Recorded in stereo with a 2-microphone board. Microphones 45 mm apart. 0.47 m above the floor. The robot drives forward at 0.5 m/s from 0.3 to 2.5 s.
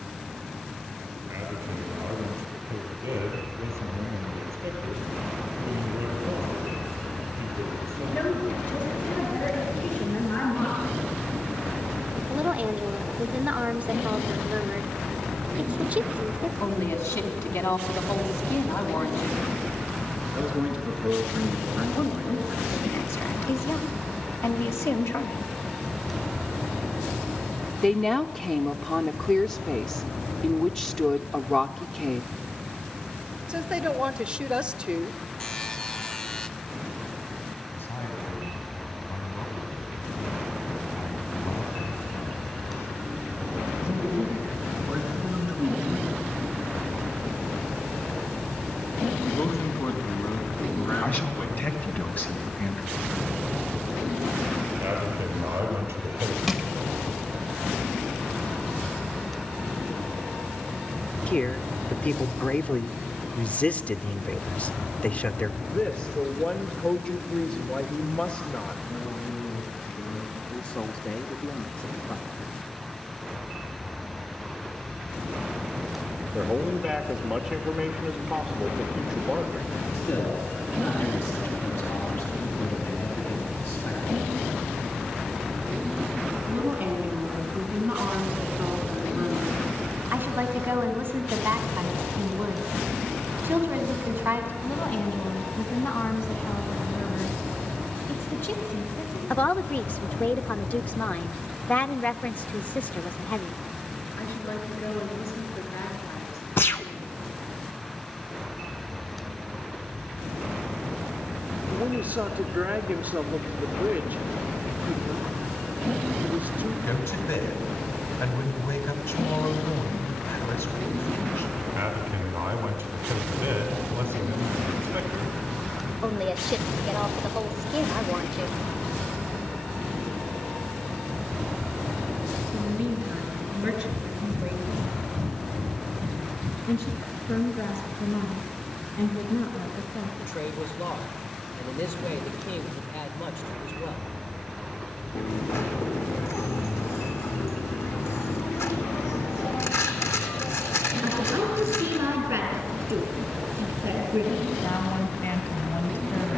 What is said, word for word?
Advocating arguments for public good less normal than expected, being very healthy, people You decide. know, just to have better education than my mom. Little Angela, within the arms that held her, murmured, "It's the gypsy." If only a shift to get off the whole skin, I warned you. I was going to propose bringing Lauren Oh, no, don't answer. He's young, and we assume charming. They now came upon a clear space in which stood a rocky cave. Since they don't want to shoot us too. Motion towards the room. I shall protect you, Doxy, Andrew. Advocating arguments for public Here, the people bravely resisted the invaders. They shut their... This, the one cogent reason why he must not. All Souls Day will be on They're holding back as much information as possible for future bartering. Still, not every such closed offer is equally advantageous and expected. Little Angela, within the arms that held her, murmured, "I should like to go and listen to bagpipes in the woods." Children who contrived Little Angela, within the arms that held her, murmured, "It's the gypsy, isn't it?" Of all the griefs which weighed upon the Duke's mind, that in reference to his sister was the heaviest. I should like to go and listen to the bagpipes. When he sought to drag himself up to the bridge, he could not. He was too... Go to bed, and when you wake up tomorrow morning, the rest will be finished. Advocate and I went to the foot of the bed, less a young than expected. Only a shift to get off with the whole skin, I warned you. In the meantime, the merchant let him break his neck. And she had a firm grasp of her money, and would not let her fall. The trade was large, and in this way the king could add much to his wealth. I should like to see my grandson do it, declared Griffin, now one phantom, one terror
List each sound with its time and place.
1.3 s a man speaking: 70° right (ahead or behind), 9.5 m
8.1 s a woman speaking: 40° left (ahead or behind), 7 m
12.3 s a woman speaking: 35° right (ahead or behind), 1.6 m
16.6 s a woman speaking: 75° left (ahead or behind), 4 m
20.3 s a man speaking: 15° right (ahead or behind), 7 m
21.9 s a woman speaking: 70° left (ahead or behind), 2.0 m
27.8 s a woman speaking: 10° left (ahead or behind), 0.8 m
33.5 s a woman speaking: 25° right (ahead or behind), 1.0 m
35.4 s a buzzer: 20° left (ahead or behind), 1.0 m
37.7 s a man speaking: 55° left (ahead or behind), 3 m
43.8 s a man speaking: 20° right (ahead or behind), 6 m
49.3 s a man speaking: 60° left (ahead or behind), 4.5 m
51.0 s a man speaking: 40° left (ahead or behind), 4 m
54.8 s a man speaking: 50° right (ahead or behind), 8.5 m
56.5 s crushing: centre (ahead or behind), 2 m
61.3 s a man speaking: 25° left (ahead or behind), 0.9 m
65.7 s a woman speaking: 20° left (ahead or behind), 1.7 m
68.8 s a man speaking: 55° left (ahead or behind), 3.5 m
70.5 s a man speaking: 25° left (ahead or behind), 1.3 m
76.3 s a man speaking: 10° right (ahead or behind), 1.5 m
79.9 s a man speaking: 70° left (ahead or behind), 5.5 m
86.5 s a woman speaking: 35° right (ahead or behind), 4.5 m
90.1 s a woman speaking: 55° right (ahead or behind), 2.0 m
94.6 s a woman speaking: 50° left (ahead or behind), 3.5 m
99.3 s a woman speaking: 30° left (ahead or behind), 0.8 m
104.2 s a woman speaking: 80° left, 6.5 m
106.6 s a gunshot: 55° left (ahead or behind), 1.2 m
111.7 s a woman speaking: 40° right (ahead or behind), 1.1 m
116.8 s a man speaking: 65° left (ahead or behind), 4 m
121.8 s a man speaking: 50° right (ahead or behind), 3 m
126.0 s a woman speaking: 5° right (ahead or behind), 1.0 m
132.5 s a woman speaking: 20° right (ahead or behind), 7 m
133.8 s breathing: 65° right (ahead or behind), 6 m
136.7 s a woman speaking: 50° left (ahead or behind), 5 m
140.2 s a man speaking: 45° left (ahead or behind), 2.0 m
145.2 s a dropped coin: 80° left, 3 m
151.0 s a woman speaking: 65° right (ahead or behind), 8.5 m
154.6 s a woman speaking: 55° left (ahead or behind), 3 m